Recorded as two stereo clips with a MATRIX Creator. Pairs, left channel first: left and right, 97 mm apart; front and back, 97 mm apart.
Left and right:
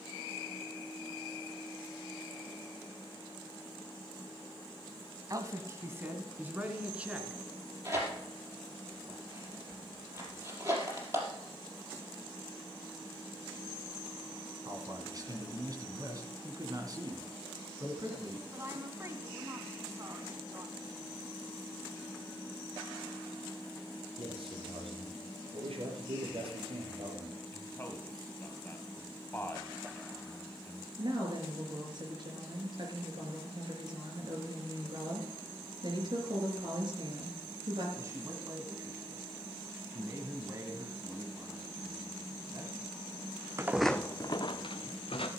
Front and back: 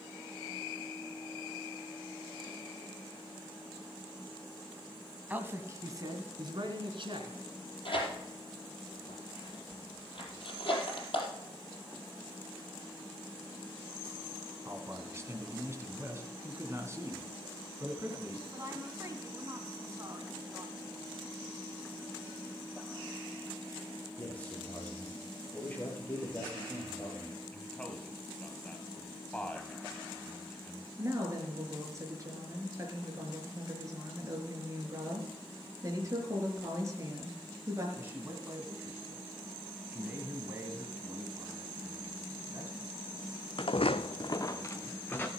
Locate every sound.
5.3 s a man speaking: 115° right, 1.3 m; by 7.4 s 170° right, 2.5 m
7.8 s tearing paper: 30° right, 4 m
14.7 s a man speaking: 125° right, 1.8 m
18.5 s a woman speaking: 140° right, 1.6 m
24.2 s a man speaking: 75° right, 4.5 m
27.5 s a man speaking: 60° left, 1.4 m
31.0 s a woman speaking: 125° right, 4 m
38.0 s a man speaking: 125° right, 1.4 m
43.6 s footsteps: 30° right, 0.7 m; by 45.3 s 70° left, 2 m